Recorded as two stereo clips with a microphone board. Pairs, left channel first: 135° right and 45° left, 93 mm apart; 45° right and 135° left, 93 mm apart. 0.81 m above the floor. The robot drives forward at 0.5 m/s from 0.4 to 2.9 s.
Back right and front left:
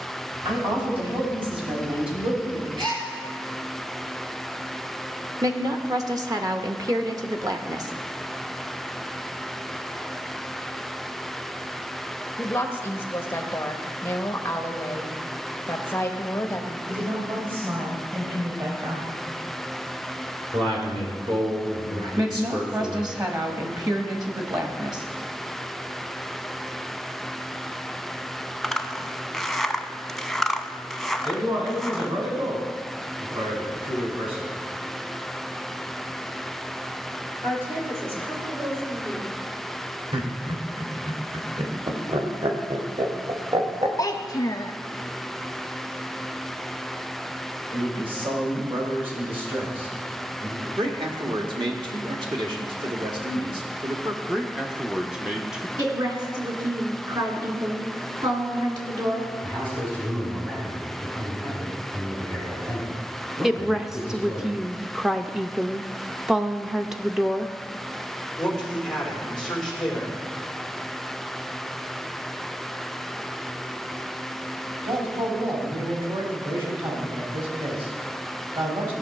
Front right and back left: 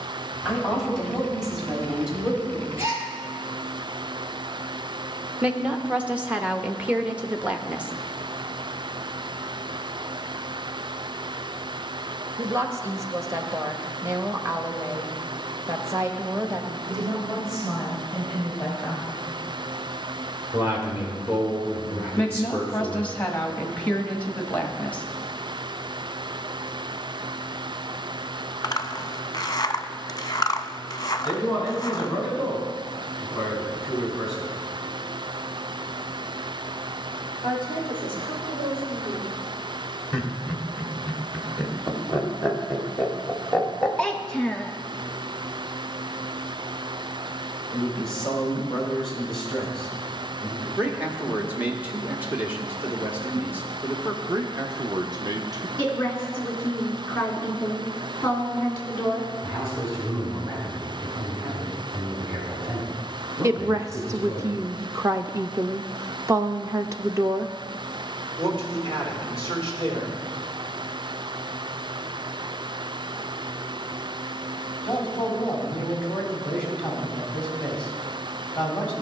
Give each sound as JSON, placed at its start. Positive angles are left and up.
{"t": 0.5, "sound": "a woman speaking", "azimuth_deg": 45, "distance_m": 4.5}
{"t": 2.8, "sound": "a gasp", "azimuth_deg": 80, "distance_m": 3.0}
{"t": 5.4, "sound": "a woman speaking", "azimuth_deg": 65, "distance_m": 0.8}
{"t": 12.4, "sound": "a woman speaking", "azimuth_deg": 175, "distance_m": 1.1}
{"t": 16.9, "sound": "a woman speaking", "azimuth_deg": 45, "distance_m": 3.0}
{"t": 20.5, "sound": "a man speaking", "azimuth_deg": 75, "distance_m": 3.0}
{"t": 22.2, "sound": "a woman speaking", "azimuth_deg": 25, "distance_m": 1.3}
{"t": 28.6, "sound": "a zipper", "azimuth_deg": -45, "distance_m": 0.5}
{"t": 31.2, "sound": "a man speaking", "azimuth_deg": 50, "distance_m": 5.5}
{"t": 37.4, "sound": "a woman speaking", "azimuth_deg": 105, "distance_m": 3.5}
{"t": 40.1, "sound": "laughter", "azimuth_deg": 40, "distance_m": 1.8}
{"t": 44.0, "sound": "a child speaking", "azimuth_deg": -120, "distance_m": 0.6}
{"t": 47.7, "sound": "a man speaking", "azimuth_deg": 40, "distance_m": 3.5}
{"t": 50.8, "sound": "a man speaking", "azimuth_deg": 65, "distance_m": 1.4}
{"t": 54.3, "sound": "a man speaking", "azimuth_deg": 125, "distance_m": 0.8}
{"t": 55.8, "sound": "a woman speaking", "azimuth_deg": 20, "distance_m": 2.5}
{"t": 59.4, "sound": "a man speaking", "azimuth_deg": 70, "distance_m": 4.0}
{"t": 63.4, "sound": "a woman speaking", "azimuth_deg": 130, "distance_m": 0.5}
{"t": 68.4, "sound": "a man speaking", "azimuth_deg": 140, "distance_m": 3.0}
{"t": 74.8, "sound": "a man speaking", "azimuth_deg": 35, "distance_m": 3.0}